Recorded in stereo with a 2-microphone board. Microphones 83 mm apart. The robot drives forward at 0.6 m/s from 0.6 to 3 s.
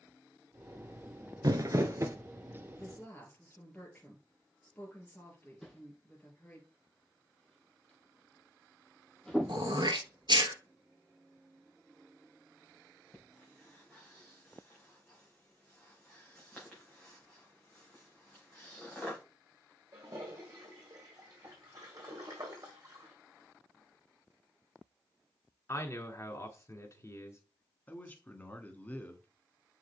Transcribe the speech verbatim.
This last was from Bertram, spoken softly and with a hurried... I know how obstinate he is. I wish Bernard had lived.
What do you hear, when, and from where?
1.4 s crumpling: 50° right (ahead or behind), 0.7 m; by 2.1 s 35° right (ahead or behind), 1.0 m
2.8 s a woman speaking: 20° left (ahead or behind), 3 m
5.6 s a whoosh: 5° left (ahead or behind), 5 m
9.5 s throat clearing: 70° right (ahead or behind), 0.9 m
13.1 s breathing: 5° left (ahead or behind), 4.5 m
19.9 s a toilet flushing: 45° right (ahead or behind), 2 m
25.7 s a man speaking: 35° left (ahead or behind), 1.4 m
27.9 s a man speaking: 20° left (ahead or behind), 1.2 m